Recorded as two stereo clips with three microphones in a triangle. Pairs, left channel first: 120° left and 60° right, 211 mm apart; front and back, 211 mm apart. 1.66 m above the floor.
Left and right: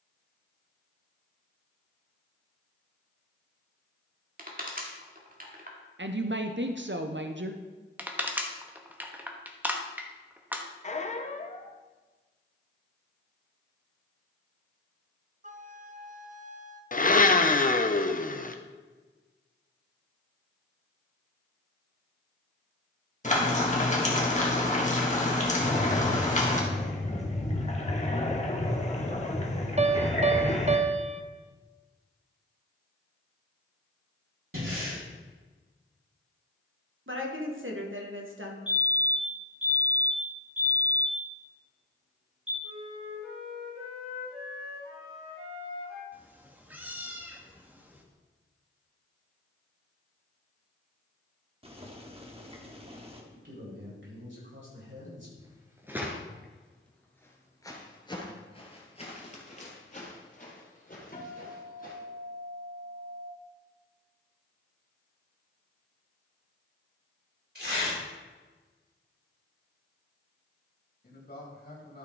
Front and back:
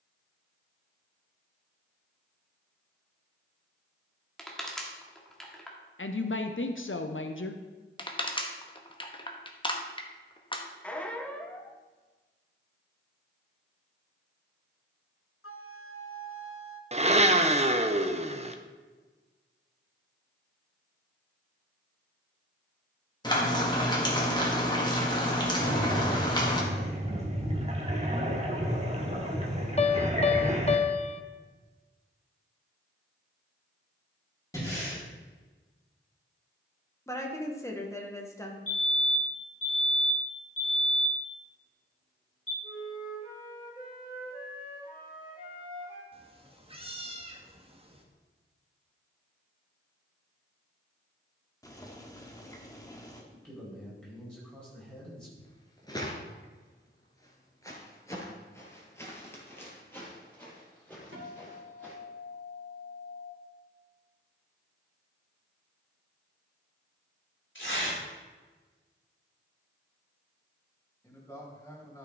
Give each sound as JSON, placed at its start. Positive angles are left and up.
{"t": 4.4, "sound": "crushing", "azimuth_deg": -85, "distance_m": 1.6}
{"t": 6.0, "sound": "a woman speaking", "azimuth_deg": -25, "distance_m": 0.6}
{"t": 8.0, "sound": "crushing", "azimuth_deg": 10, "distance_m": 1.0}
{"t": 10.8, "sound": "a squeak", "azimuth_deg": 80, "distance_m": 0.7}
{"t": 15.4, "sound": "a flute", "azimuth_deg": -5, "distance_m": 0.8}
{"t": 16.9, "sound": "a blender", "azimuth_deg": 140, "distance_m": 0.6}
{"t": 23.2, "sound": "frying", "azimuth_deg": 65, "distance_m": 1.7}
{"t": 25.6, "sound": "breathing", "azimuth_deg": 145, "distance_m": 1.4}
{"t": 29.8, "sound": "a piano", "azimuth_deg": -30, "distance_m": 0.6}
{"t": 34.5, "sound": "breathing", "azimuth_deg": -75, "distance_m": 4.0}
{"t": 37.1, "sound": "a woman speaking", "azimuth_deg": -75, "distance_m": 1.4}
{"t": 38.7, "sound": "a fire alarm", "azimuth_deg": -55, "distance_m": 4.0}
{"t": 42.6, "sound": "a flute", "azimuth_deg": -50, "distance_m": 2.5}
{"t": 46.1, "sound": "a cat meowing", "azimuth_deg": -135, "distance_m": 1.2}
{"t": 51.6, "sound": "boiling", "azimuth_deg": -55, "distance_m": 1.3}
{"t": 53.3, "sound": "a man speaking", "azimuth_deg": -85, "distance_m": 5.0}
{"t": 55.4, "sound": "footsteps", "azimuth_deg": -25, "distance_m": 1.7}
{"t": 61.1, "sound": "a guitar", "azimuth_deg": 165, "distance_m": 2.0}
{"t": 67.5, "sound": "tearing paper", "azimuth_deg": -25, "distance_m": 4.0}
{"t": 71.0, "sound": "a man speaking", "azimuth_deg": 75, "distance_m": 3.0}